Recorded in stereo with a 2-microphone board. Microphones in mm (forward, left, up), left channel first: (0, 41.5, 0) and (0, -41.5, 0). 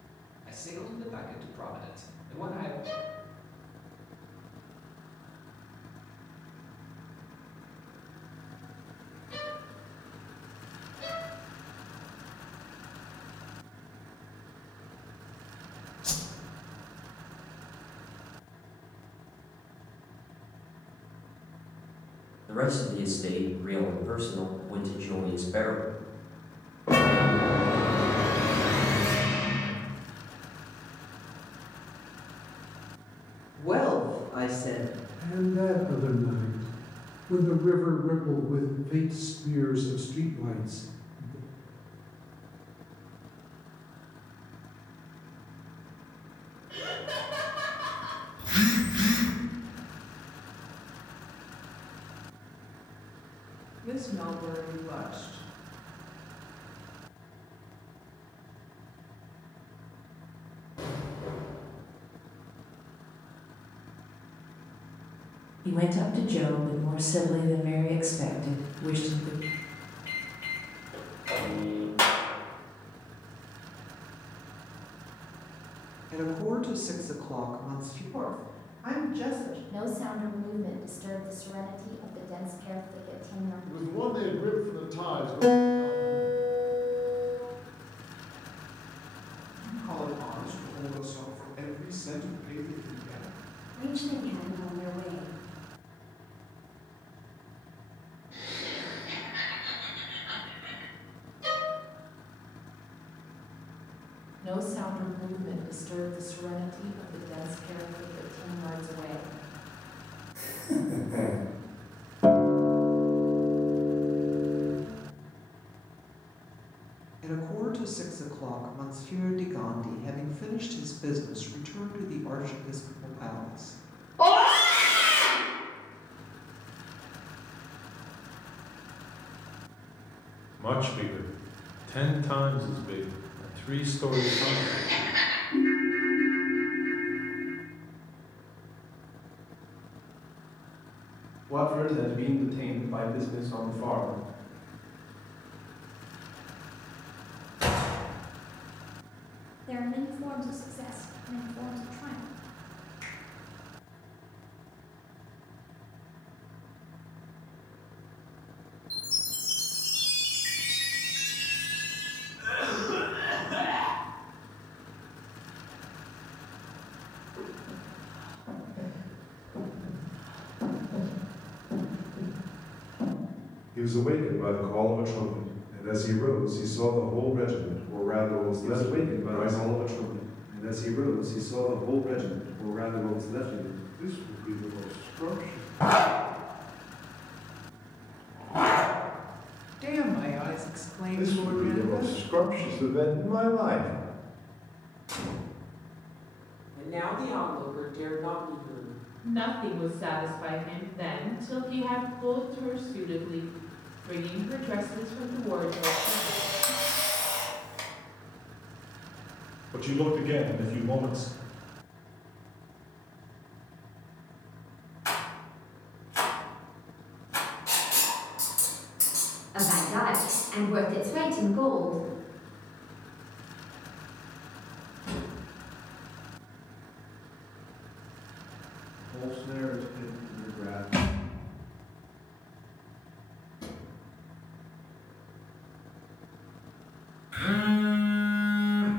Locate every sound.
0.5 s a man speaking: 10° left (ahead or behind), 1.2 m
2.8 s a violin: 55° right (ahead or behind), 1.4 m
9.3 s a violin: 15° left (ahead or behind), 0.9 m
11.0 s a violin: 15° left (ahead or behind), 1.0 m
16.0 s a whoosh: 5° left (ahead or behind), 0.9 m
22.5 s a man speaking: 30° left (ahead or behind), 0.8 m
26.9 s a chime: 35° left (ahead or behind), 0.6 m
33.6 s a woman speaking: 50° left (ahead or behind), 0.8 m
35.2 s a man speaking: centre (ahead or behind), 1.6 m
46.7 s laughter: 20° right (ahead or behind), 1.7 m
48.4 s a phone buzzing: 65° right (ahead or behind), 0.7 m
53.8 s a woman speaking: 5° right (ahead or behind), 0.8 m
60.8 s an explosion: 55° left (ahead or behind), 0.6 m
65.7 s a woman speaking: 25° left (ahead or behind), 0.5 m
69.4 s a microwave: 35° right (ahead or behind), 1.2 m
72.0 s a clap: 30° left (ahead or behind), 1.2 m
76.1 s a woman speaking: 20° right (ahead or behind), 0.6 m
78.1 s a woman speaking: 25° right (ahead or behind), 1.4 m
79.7 s a woman speaking: 30° right (ahead or behind), 0.8 m
83.7 s a man speaking: 50° left (ahead or behind), 0.6 m
85.4 s a guitar: 45° right (ahead or behind), 1.0 m
89.6 s a man speaking: 15° left (ahead or behind), 1.1 m
93.8 s a woman speaking: 40° right (ahead or behind), 2.0 m
98.3 s laughter: 25° right (ahead or behind), 1.2 m
101.4 s a violin: 45° right (ahead or behind), 1.4 m
104.4 s a woman speaking: centre (ahead or behind), 1.1 m
110.3 s laughter: 35° left (ahead or behind), 1.3 m
112.2 s a guitar: 35° right (ahead or behind), 1.2 m
117.2 s a woman speaking: 10° left (ahead or behind), 0.5 m
124.2 s a scream: 30° left (ahead or behind), 0.7 m
130.6 s a man speaking: 25° left (ahead or behind), 0.5 m
134.1 s laughter: 40° right (ahead or behind), 0.8 m
135.5 s a ringtone: 80° left, 1.7 m
141.5 s a man speaking: 40° left (ahead or behind), 1.5 m
147.6 s a gunshot: 50° right (ahead or behind), 1.0 m
149.7 s a woman speaking: 5° left (ahead or behind), 0.7 m
153.0 s a finger snap: 50° left (ahead or behind), 1.3 m
158.9 s a chime: 20° left (ahead or behind), 1.2 m
162.4 s a cough: 45° right (ahead or behind), 1.0 m
167.4 s breathing: 40° left (ahead or behind), 1.4 m
173.7 s a man speaking: 40° left (ahead or behind), 2.0 m
178.6 s a man speaking: 25° right (ahead or behind), 1.0 m
184.0 s a man speaking: 25° right (ahead or behind), 0.8 m
185.8 s a zipper: 30° left (ahead or behind), 0.6 m
189.8 s a woman speaking: centre (ahead or behind), 0.5 m
191.2 s a man speaking: 40° right (ahead or behind), 0.8 m
195.1 s a gunshot: 45° right (ahead or behind), 0.6 m
196.8 s a woman speaking: 55° left (ahead or behind), 1.1 m
199.2 s a woman speaking: 30° right (ahead or behind), 1.1 m
205.7 s a camera shutter: 45° right (ahead or behind), 0.8 m
209.7 s a man speaking: 15° right (ahead or behind), 1.0 m
215.1 s a rattle: 40° left (ahead or behind), 0.6 m
217.7 s writing: 35° left (ahead or behind), 1.2 m
219.5 s a woman speaking: 10° right (ahead or behind), 1.6 m
225.1 s a drawer: 30° left (ahead or behind), 1.5 m
229.0 s a man speaking: centre (ahead or behind), 0.6 m
230.9 s a thud: 20° left (ahead or behind), 1.1 m
233.6 s a drawer: 55° left (ahead or behind), 0.6 m
237.3 s a phone buzzing: 25° right (ahead or behind), 0.7 m